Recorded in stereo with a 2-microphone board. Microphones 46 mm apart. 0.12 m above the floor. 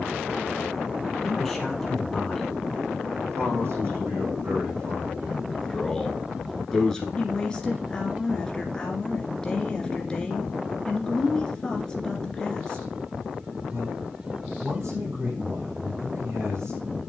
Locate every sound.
1.2 s a man speaking: 5° left (ahead or behind), 3.5 m
3.2 s a man speaking: 60° right (ahead or behind), 5 m
5.5 s a man speaking: 10° left (ahead or behind), 1.5 m
7.2 s a woman speaking: 15° left (ahead or behind), 2 m
13.7 s a man speaking: 70° right (ahead or behind), 4 m